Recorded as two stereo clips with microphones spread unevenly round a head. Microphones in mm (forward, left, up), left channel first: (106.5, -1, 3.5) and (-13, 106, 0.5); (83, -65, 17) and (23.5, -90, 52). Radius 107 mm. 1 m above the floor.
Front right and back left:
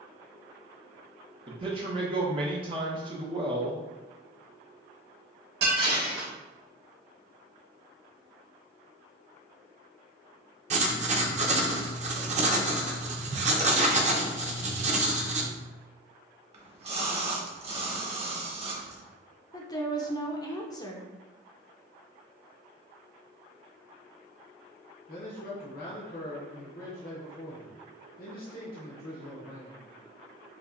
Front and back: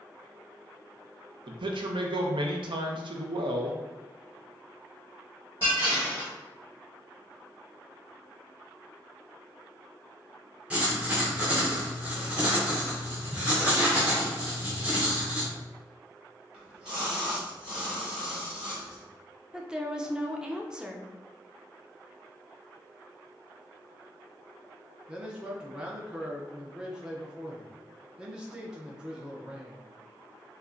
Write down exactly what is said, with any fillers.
The pitcher may go many times to the well. But there was no answer. Then they swept around the curve, and the bridge lay before them, indistinct in the drizzle of rain.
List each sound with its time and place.
1.5 s a man speaking: 155° right, 0.5 m
5.6 s dishes clattering: 125° left, 1.4 m
10.7 s writing: 110° left, 0.6 m
16.5 s a splash: 100° left, 1.0 m
19.5 s a woman speaking: 15° right, 0.5 m
25.1 s a man speaking: 60° right, 0.7 m